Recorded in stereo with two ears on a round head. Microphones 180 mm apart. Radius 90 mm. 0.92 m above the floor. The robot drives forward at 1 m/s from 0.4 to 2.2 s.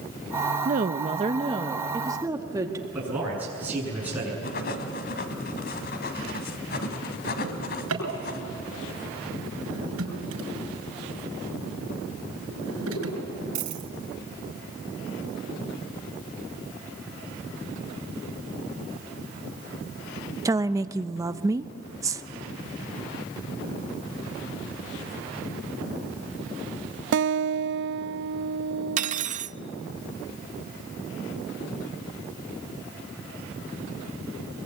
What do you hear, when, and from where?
0.7 s a woman speaking: 40° right (ahead or behind), 0.7 m; by 2.8 s 15° right (ahead or behind), 1.6 m
2.9 s a man speaking: 10° right (ahead or behind), 8.5 m
4.4 s writing: 50° left (ahead or behind), 1.8 m
7.4 s a drawer: 85° right, 7 m
13.6 s a dropped coin: 45° right (ahead or behind), 2.5 m
20.4 s a woman speaking: 15° right (ahead or behind), 0.7 m
27.1 s a guitar: 60° right (ahead or behind), 0.5 m
29.0 s cutlery clinking: 35° right (ahead or behind), 0.5 m